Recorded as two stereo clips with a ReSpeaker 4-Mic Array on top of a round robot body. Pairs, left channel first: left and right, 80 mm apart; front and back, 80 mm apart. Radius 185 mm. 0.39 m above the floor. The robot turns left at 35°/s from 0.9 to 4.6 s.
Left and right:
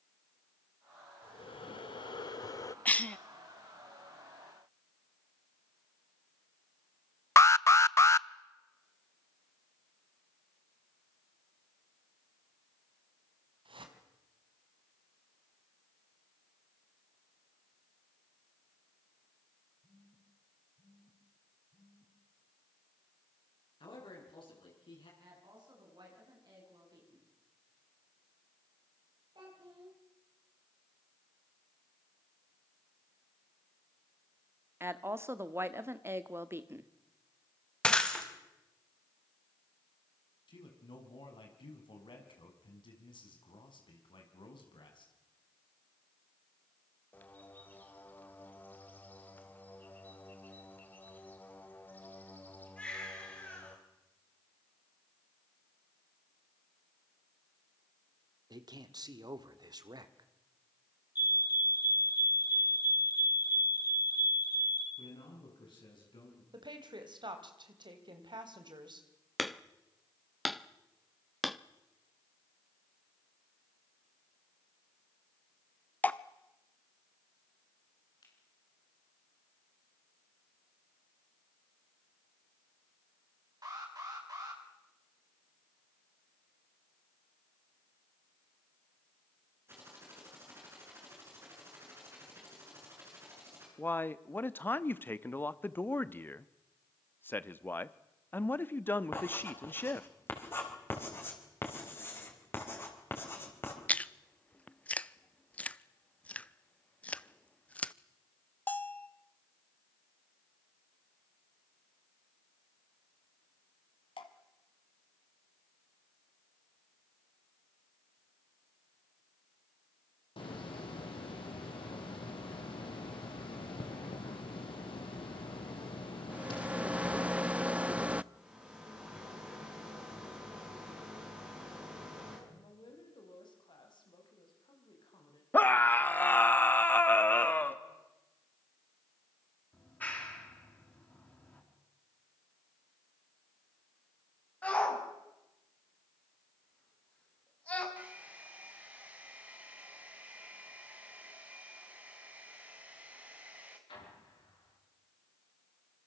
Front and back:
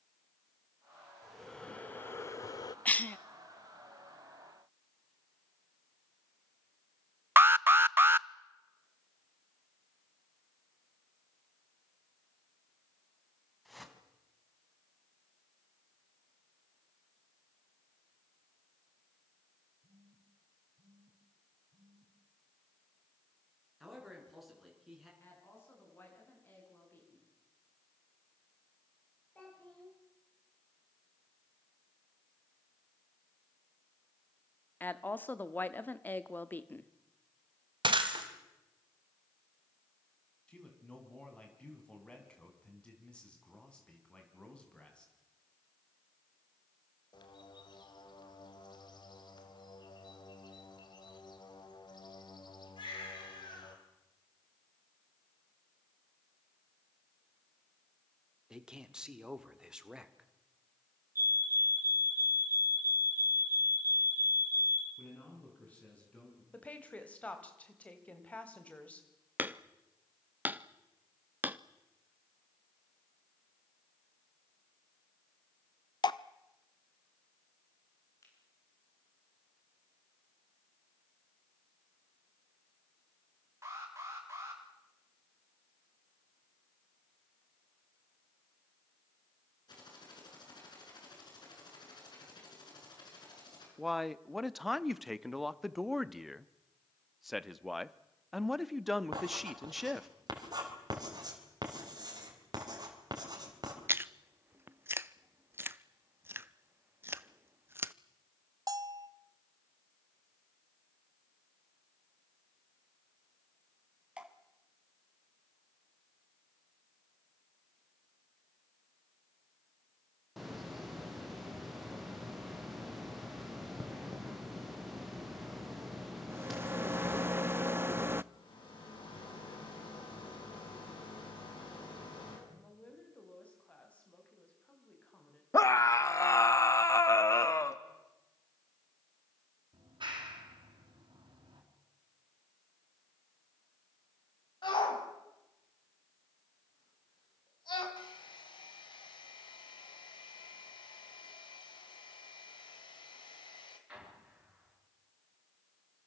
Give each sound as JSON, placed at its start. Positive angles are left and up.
{"t": 1.2, "sound": "breathing", "azimuth_deg": 95, "distance_m": 0.6}
{"t": 2.9, "sound": "a cough", "azimuth_deg": 45, "distance_m": 0.9}
{"t": 7.4, "sound": "an alarm", "azimuth_deg": 130, "distance_m": 0.6}
{"t": 13.7, "sound": "a whoosh", "azimuth_deg": -90, "distance_m": 2.5}
{"t": 19.8, "sound": "a phone buzzing", "azimuth_deg": 155, "distance_m": 4.0}
{"t": 23.8, "sound": "a man speaking", "azimuth_deg": 95, "distance_m": 7.5}
{"t": 25.2, "sound": "a woman speaking", "azimuth_deg": -60, "distance_m": 8.0}
{"t": 29.4, "sound": "a child speaking", "azimuth_deg": -70, "distance_m": 8.5}
{"t": 34.8, "sound": "a woman speaking", "azimuth_deg": -50, "distance_m": 1.4}
{"t": 37.8, "sound": "breaking glass", "azimuth_deg": 170, "distance_m": 2.0}
{"t": 40.5, "sound": "a man speaking", "azimuth_deg": 80, "distance_m": 4.5}
{"t": 47.1, "sound": "a bird", "azimuth_deg": 25, "distance_m": 2.0}
{"t": 52.8, "sound": "a baby crying", "azimuth_deg": 15, "distance_m": 6.5}
{"t": 58.5, "sound": "a man speaking", "azimuth_deg": -100, "distance_m": 1.9}
{"t": 61.1, "sound": "a fire alarm", "azimuth_deg": 125, "distance_m": 5.5}
{"t": 65.0, "sound": "a man speaking", "azimuth_deg": 75, "distance_m": 7.0}
{"t": 66.5, "sound": "a woman speaking", "azimuth_deg": -70, "distance_m": 3.0}
{"t": 69.4, "sound": "hammering", "azimuth_deg": 180, "distance_m": 1.1}
{"t": 76.0, "sound": "dripping", "azimuth_deg": 20, "distance_m": 0.9}
{"t": 78.2, "sound": "a finger snap", "azimuth_deg": 55, "distance_m": 7.5}
{"t": 83.6, "sound": "an alarm", "azimuth_deg": -125, "distance_m": 5.5}
{"t": 89.7, "sound": "typing on a keyboard", "azimuth_deg": -30, "distance_m": 7.0}
{"t": 93.8, "sound": "a man speaking", "azimuth_deg": 95, "distance_m": 1.0}
{"t": 99.1, "sound": "writing", "azimuth_deg": 150, "distance_m": 4.0}
{"t": 103.9, "sound": "chewing", "azimuth_deg": 150, "distance_m": 0.8}
{"t": 108.7, "sound": "a bell", "azimuth_deg": 155, "distance_m": 1.2}
{"t": 114.2, "sound": "dripping", "azimuth_deg": 105, "distance_m": 1.8}
{"t": 120.4, "sound": "a hiss", "azimuth_deg": 90, "distance_m": 4.0}
{"t": 126.3, "sound": "a rattle", "azimuth_deg": -150, "distance_m": 0.7}
{"t": 128.3, "sound": "a rattle", "azimuth_deg": -15, "distance_m": 6.5}
{"t": 132.5, "sound": "a woman speaking", "azimuth_deg": 75, "distance_m": 4.5}
{"t": 135.5, "sound": "a scream", "azimuth_deg": 35, "distance_m": 1.6}
{"t": 139.7, "sound": "a clap", "azimuth_deg": 160, "distance_m": 4.5}
{"t": 144.6, "sound": "a shout", "azimuth_deg": 20, "distance_m": 4.5}
{"t": 148.0, "sound": "a hair dryer", "azimuth_deg": -20, "distance_m": 2.0}
{"t": 153.9, "sound": "an explosion", "azimuth_deg": 105, "distance_m": 6.5}